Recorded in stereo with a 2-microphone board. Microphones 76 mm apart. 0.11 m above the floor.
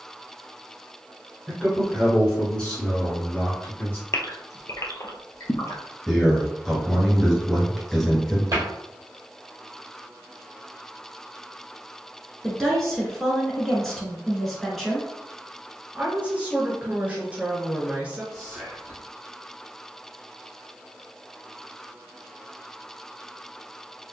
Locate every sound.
1.5 s a man speaking: centre (ahead or behind), 1.5 m; by 4.0 s 25° left (ahead or behind), 1.7 m
4.1 s a gasp: 40° left (ahead or behind), 0.6 m
6.1 s a man speaking: centre (ahead or behind), 1.3 m
8.5 s a cupboard door: 45° right (ahead or behind), 1.7 m
12.4 s a woman speaking: 5° left (ahead or behind), 1.1 m
15.9 s a woman speaking: 20° right (ahead or behind), 1.3 m
18.3 s whispering: 30° right (ahead or behind), 1.7 m